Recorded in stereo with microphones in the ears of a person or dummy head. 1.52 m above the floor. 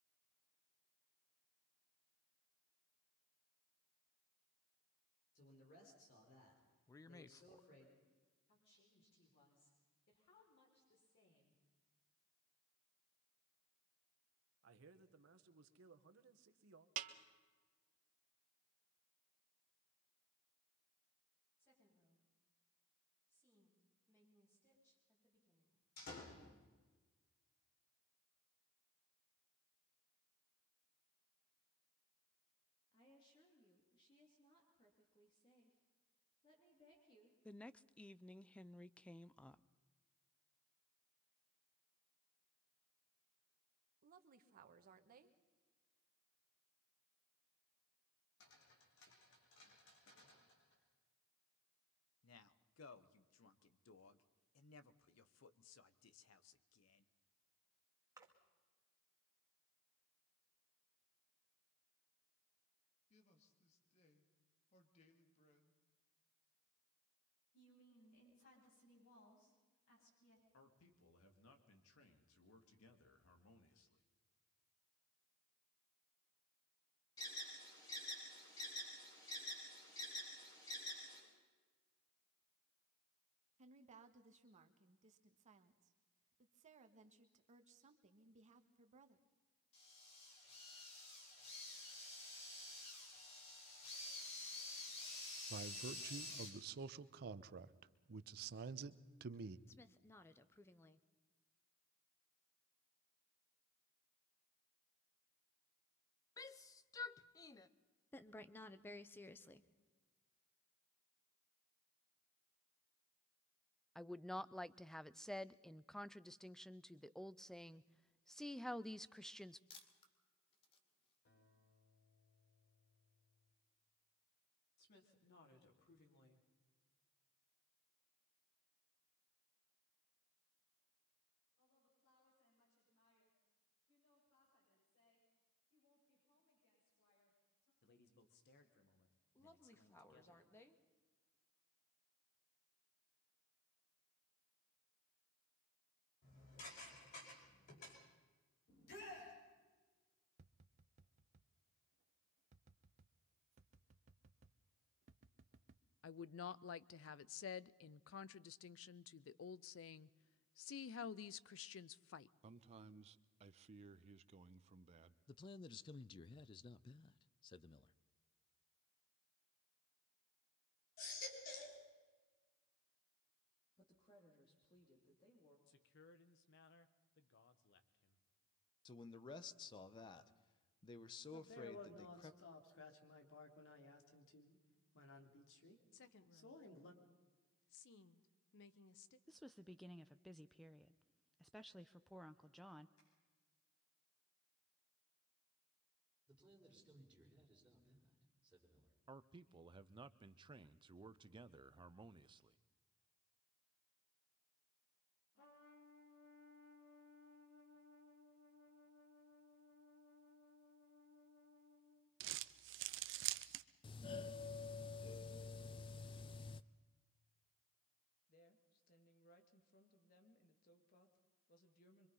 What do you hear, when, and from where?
5.3 s a man speaking: 45° left (ahead or behind), 4.5 m
6.9 s a man speaking: 15° left (ahead or behind), 0.5 m
8.5 s a woman speaking: 60° left (ahead or behind), 4 m
14.6 s a man speaking: 75° right (ahead or behind), 1.5 m
17.0 s a snare drum: 50° right (ahead or behind), 1.3 m
21.6 s a woman speaking: 10° left (ahead or behind), 7.5 m
26.0 s a door slam: 50° left (ahead or behind), 3 m
32.9 s a woman speaking: 25° left (ahead or behind), 3 m
37.5 s a woman speaking: 5° left (ahead or behind), 0.5 m
44.0 s a woman speaking: 50° right (ahead or behind), 1.5 m
48.4 s footsteps: 70° left (ahead or behind), 4.5 m; by 50.8 s 80° left, 7 m
52.2 s a man speaking: 75° left (ahead or behind), 1.1 m
58.2 s a splash: 20° right (ahead or behind), 2.5 m
63.1 s a man speaking: 40° left (ahead or behind), 2.5 m
67.5 s a woman speaking: 80° left, 9.5 m
70.5 s a man speaking: 85° left, 2.5 m
77.2 s an alarm: 25° left (ahead or behind), 8.5 m
83.6 s a woman speaking: 45° right (ahead or behind), 1.6 m
89.7 s a drill: 35° left (ahead or behind), 6.5 m
95.5 s a man speaking: 60° right (ahead or behind), 1.0 m
99.7 s a woman speaking: 15° left (ahead or behind), 1.0 m
106.4 s a shout: 20° left (ahead or behind), 0.9 m
108.1 s a woman speaking: 10° left (ahead or behind), 1.0 m
114.0 s a woman speaking: centre (ahead or behind), 0.5 m
119.7 s a camera shutter: 30° left (ahead or behind), 2.0 m
121.2 s a guitar: 65° left (ahead or behind), 8 m
124.8 s a woman speaking: 55° left (ahead or behind), 3.5 m
131.6 s a woman speaking: 80° left, 7 m
137.8 s a man speaking: 60° left (ahead or behind), 1.6 m
139.3 s a woman speaking: 15° left (ahead or behind), 2.0 m
146.2 s dishes clattering: 60° left (ahead or behind), 5.5 m
148.7 s a shout: 65° left (ahead or behind), 7.5 m
150.4 s tapping: 40° right (ahead or behind), 0.6 m
156.0 s a woman speaking: 70° left (ahead or behind), 0.6 m
162.4 s a man speaking: 40° right (ahead or behind), 0.8 m
165.3 s a man speaking: 25° left (ahead or behind), 0.6 m
171.0 s a baby crying: 50° left (ahead or behind), 3.5 m
173.8 s a woman speaking: 25° left (ahead or behind), 3 m
175.7 s a man speaking: 65° left (ahead or behind), 1.5 m
178.8 s a man speaking: 25° left (ahead or behind), 1.1 m
181.3 s a man speaking: 75° left (ahead or behind), 3 m
185.9 s a woman speaking: 65° left (ahead or behind), 1.3 m
189.3 s a woman speaking: centre (ahead or behind), 0.5 m
193.0 s tapping: 85° left, 10 m
196.3 s a man speaking: 5° right (ahead or behind), 5 m
199.1 s a man speaking: 25° right (ahead or behind), 0.7 m
205.3 s a trumpet: 65° left (ahead or behind), 3 m
212.2 s crumpling: 65° right (ahead or behind), 0.8 m
213.8 s a doorbell: 25° left (ahead or behind), 0.5 m
218.3 s a woman speaking: 50° left (ahead or behind), 2.5 m